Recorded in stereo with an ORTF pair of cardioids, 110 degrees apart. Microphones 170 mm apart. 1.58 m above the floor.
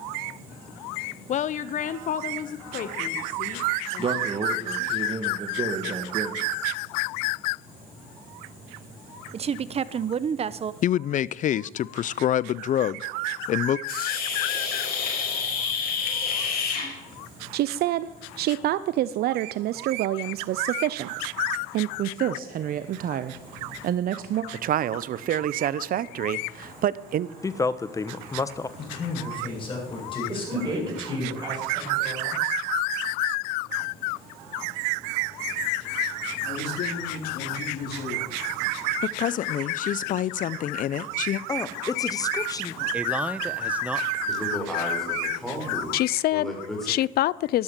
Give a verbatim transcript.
Well, your grandfather was a Quaker, you see. Doctor Oldham, he was a very nice rich. It should be kept in wooden vessel. He would make haste to prescribe a drug, and Mook. She said she thought that his letter to Mister Williams was sufficient. And with this, Henriette retired. And the next morning, the trials were fairly satisfactory, but in he felt that they must have. But presently, she spied something in it. She oh, it's a description. A lie that has not. She said she thought that his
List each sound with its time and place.
1.3 s a woman speaking: 45° left, 0.5 m; by 5.0 s 55° left, 2.5 m
4.0 s a man speaking: 35° right, 2.0 m
9.3 s a woman speaking: 40° right, 0.8 m
10.8 s a man speaking: 50° left, 0.5 m
13.9 s a hiss: 60° left, 5 m
17.5 s a woman speaking: 70° right, 0.6 m
22.0 s a woman speaking: 60° right, 0.9 m
24.5 s a man speaking: 55° right, 0.8 m
27.4 s a man speaking: 20° left, 1.0 m
28.8 s a man speaking: 30° left, 8.5 m
30.3 s a woman speaking: 25° right, 7.5 m
36.5 s a man speaking: 65° left, 4 m
39.0 s a woman speaking: 50° left, 0.7 m
41.5 s a woman speaking: 20° left, 1.1 m
42.9 s a man speaking: 10° right, 1.0 m
44.3 s a man speaking: straight ahead, 6.5 m
45.9 s a woman speaking: 65° left, 0.5 m